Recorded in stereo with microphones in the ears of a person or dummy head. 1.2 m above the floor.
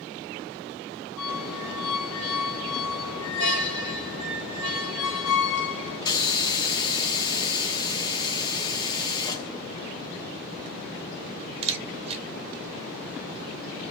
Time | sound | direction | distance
1.2 | a squeak | 65° left (ahead or behind) | 1.6 m
6.0 | a hiss | 30° left (ahead or behind) | 0.5 m
11.6 | a camera shutter | 35° right (ahead or behind) | 0.7 m